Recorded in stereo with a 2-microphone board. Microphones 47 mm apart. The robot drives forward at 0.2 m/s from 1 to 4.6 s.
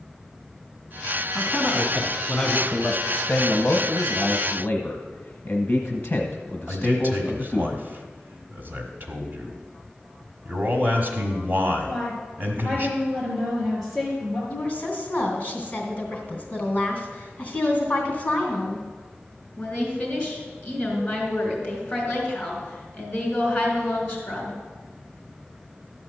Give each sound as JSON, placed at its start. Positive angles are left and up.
{"t": 1.3, "sound": "a man speaking", "side_deg": 10, "distance_m": 1.9}
{"t": 2.7, "sound": "a man speaking", "side_deg": 30, "distance_m": 1.1}
{"t": 6.7, "sound": "a man speaking", "side_deg": -45, "distance_m": 1.3}
{"t": 11.9, "sound": "a woman speaking", "side_deg": 5, "distance_m": 3.5}
{"t": 14.5, "sound": "a woman speaking", "side_deg": 30, "distance_m": 2.5}
{"t": 19.6, "sound": "a woman speaking", "side_deg": 20, "distance_m": 3.0}